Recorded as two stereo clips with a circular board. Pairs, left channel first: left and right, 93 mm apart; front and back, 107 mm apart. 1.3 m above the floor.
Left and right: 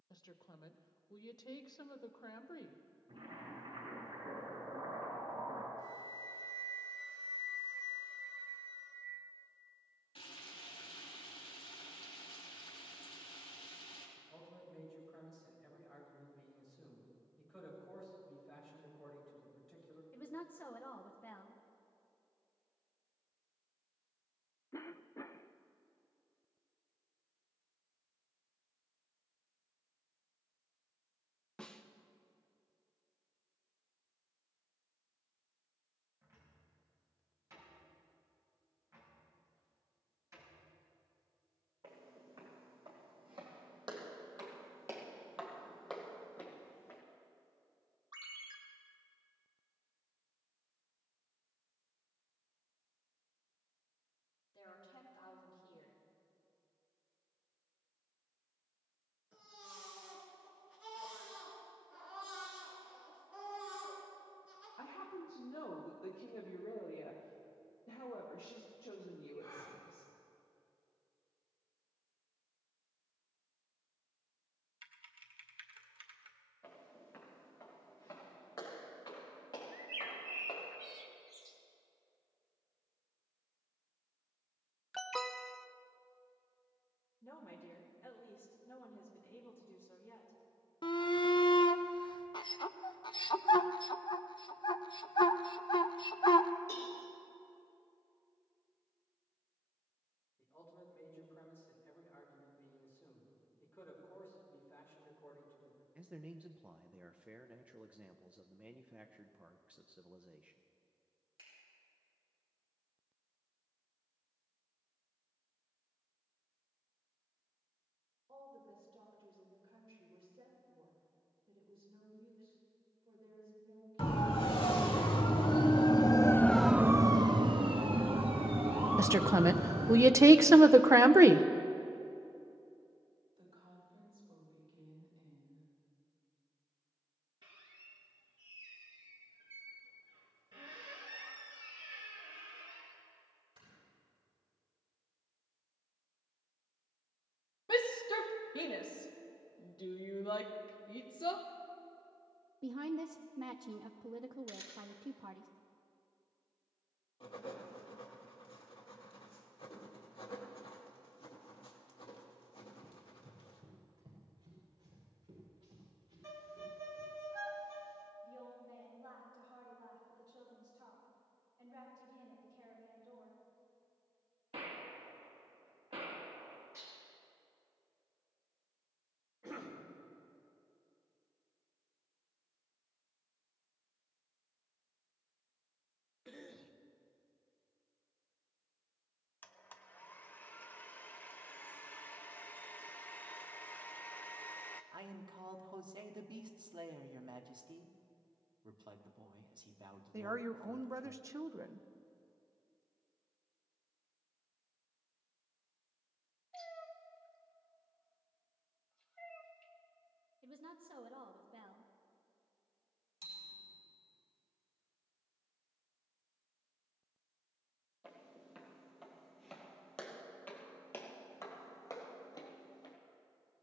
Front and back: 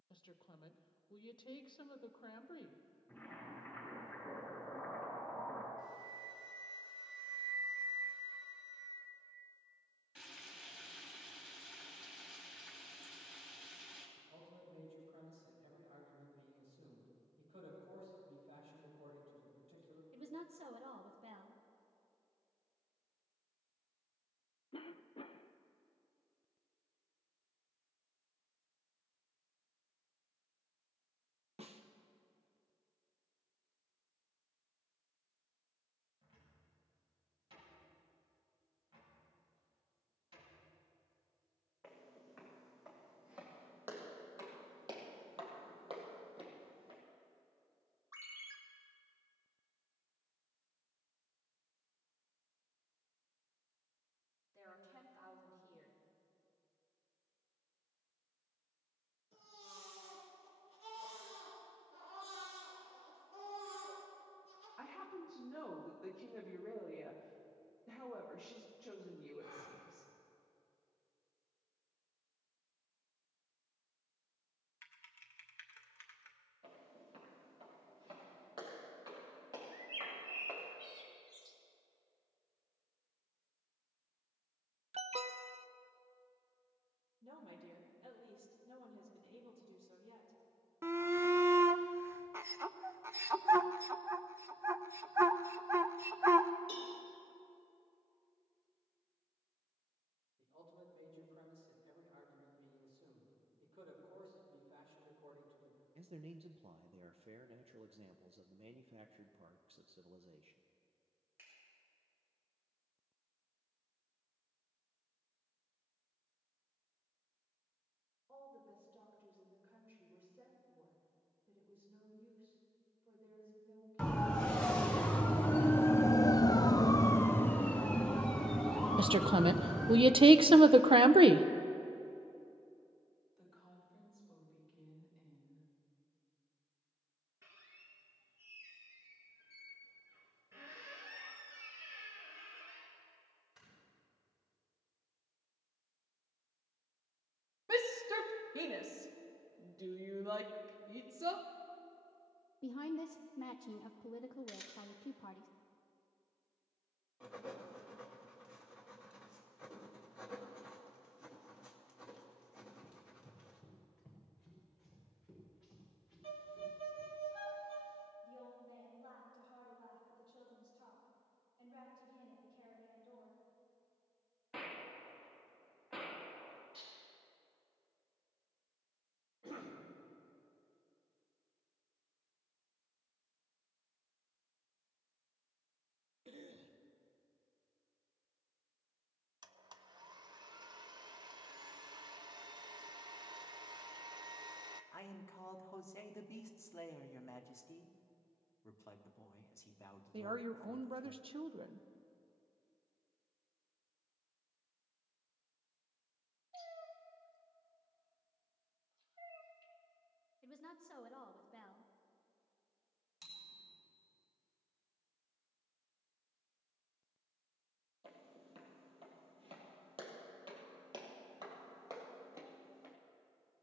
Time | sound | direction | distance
0.1 | a woman speaking | 45° left | 0.9 m
3.1 | boiling | 75° right | 7 m
5.8 | a flute | 95° right | 6.5 m
10.2 | frying | 95° left | 4 m
14.2 | a man speaking | straight behind | 6.5 m
20.1 | a woman speaking | 160° left | 0.8 m
24.7 | a cough | 35° left | 0.6 m
31.6 | a snare drum | 170° left | 1.0 m
36.2 | a cupboard door | 145° right | 5 m
41.8 | footsteps | 90° right | 4.5 m
48.1 | a ringtone | 120° right | 2 m
54.5 | a woman speaking | 120° left | 4.5 m
59.3 | a baby crying | 165° right | 6.5 m
64.8 | a woman speaking | 95° left | 1.6 m
69.4 | a gasp | 145° left | 6.5 m
74.8 | typing on a keyboard | 70° right | 1.2 m
76.6 | footsteps | 160° left | 5.5 m
79.7 | a bird | 135° right | 1.9 m
84.9 | an alarm | straight behind | 0.5 m
87.2 | a woman speaking | 155° left | 3 m
90.8 | a shout | 115° left | 0.5 m
96.7 | a cowbell | 150° left | 3.5 m
100.4 | a man speaking | 160° left | 4.5 m
106.0 | a man speaking | 165° right | 0.5 m
111.4 | a finger snap | 110° right | 6.5 m
118.3 | a woman speaking | 110° right | 5 m
124.0 | a siren | 80° left | 2 m
129.0 | a woman speaking | 145° right | 0.6 m
133.4 | a woman speaking | 90° right | 7 m
137.4 | a squeak | 115° right | 4.5 m
143.6 | snoring | 95° right | 7.5 m
147.7 | a shout | 125° left | 1.2 m
152.6 | a woman speaking | 50° right | 0.6 m
154.5 | a camera shutter | 85° right | 2.5 m
157.2 | writing | 100° left | 2 m
162.8 | running footsteps | 75° right | 4 m
166.2 | a violin | 150° right | 1.3 m
168.2 | a woman speaking | 135° right | 7.5 m
174.5 | a gunshot | 90° right | 2 m
176.7 | dishes clattering | 145° right | 6 m
179.4 | a cough | 140° right | 2.5 m
186.2 | a cough | straight behind | 1.1 m
189.4 | a blender | 155° left | 0.5 m
194.9 | a man speaking | 60° right | 1.1 m
200.1 | a woman speaking | 145° right | 0.6 m
206.5 | a cat meowing | 170° left | 1.5 m
210.4 | a woman speaking | 80° right | 1.1 m
213.2 | a bicycle bell | 95° right | 4.5 m
218.0 | footsteps | 160° right | 2.5 m